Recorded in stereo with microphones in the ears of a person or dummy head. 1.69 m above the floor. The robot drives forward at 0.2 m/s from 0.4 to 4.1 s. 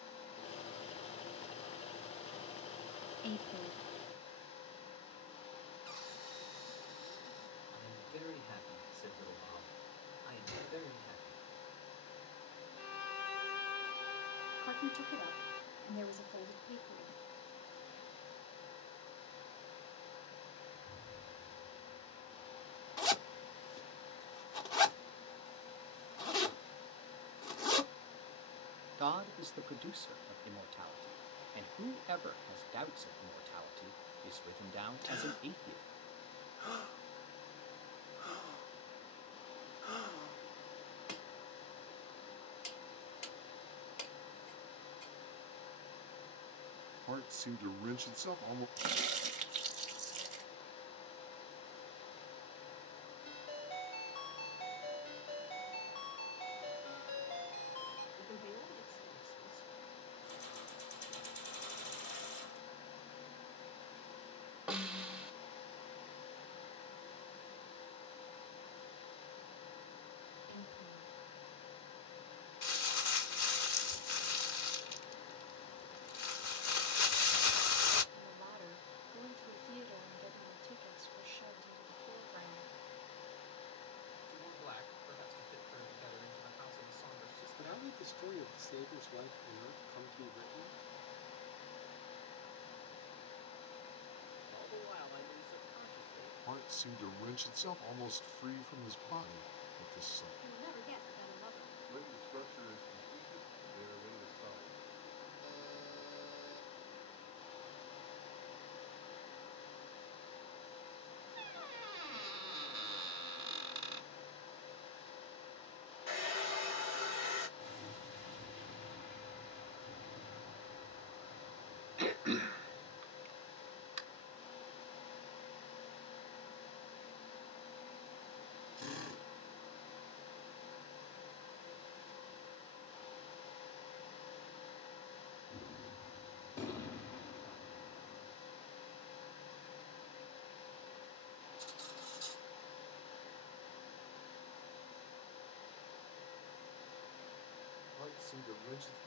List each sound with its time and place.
3.2 s a woman speaking: 25° left (ahead or behind), 0.5 m; by 3.8 s 20° left (ahead or behind), 0.6 m
5.8 s a cupboard door: 45° left (ahead or behind), 1.3 m
7.7 s a man speaking: 35° left (ahead or behind), 2 m
10.5 s a gunshot: 55° left (ahead or behind), 3.5 m
12.8 s a violin: 20° left (ahead or behind), 2.5 m
14.6 s a woman speaking: 45° left (ahead or behind), 2.5 m
20.7 s an explosion: 30° left (ahead or behind), 2.5 m
23.0 s a zipper: 20° left (ahead or behind), 1.0 m
29.0 s a man speaking: 45° right (ahead or behind), 0.6 m
35.0 s a gasp: 15° left (ahead or behind), 1.1 m
41.1 s chopping: 35° left (ahead or behind), 2.0 m
47.1 s a man speaking: 60° right (ahead or behind), 0.6 m
48.8 s a crack: 50° right (ahead or behind), 0.6 m
53.2 s a ringtone: 40° left (ahead or behind), 3.5 m
58.2 s a woman speaking: 15° left (ahead or behind), 2.0 m
60.2 s keys jangling: 60° left (ahead or behind), 3.5 m
64.7 s a snare drum: 15° right (ahead or behind), 0.9 m
70.5 s a woman speaking: 30° left (ahead or behind), 3.5 m
72.6 s crumpling: 60° left (ahead or behind), 0.7 m
78.1 s a woman speaking: 35° right (ahead or behind), 0.8 m
84.3 s a man speaking: 15° left (ahead or behind), 2 m
87.6 s a man speaking: 45° left (ahead or behind), 2.5 m
94.5 s a man speaking: 40° left (ahead or behind), 1.1 m
96.5 s a man speaking: 45° left (ahead or behind), 0.7 m
100.4 s a woman speaking: 35° left (ahead or behind), 1.2 m
101.9 s a man speaking: 30° right (ahead or behind), 1.1 m
105.4 s a buzzer: 60° left (ahead or behind), 2.5 m
111.3 s a squeak: 30° right (ahead or behind), 1.1 m
116.1 s a hair dryer: 30° left (ahead or behind), 2.5 m
117.6 s an explosion: 45° left (ahead or behind), 3.5 m
122.0 s throat clearing: 45° right (ahead or behind), 1.0 m
128.8 s a drill: 45° left (ahead or behind), 3 m
135.5 s a gunshot: 10° left (ahead or behind), 0.7 m
141.6 s cutlery clinking: 60° left (ahead or behind), 3 m
148.0 s a man speaking: 25° left (ahead or behind), 2 m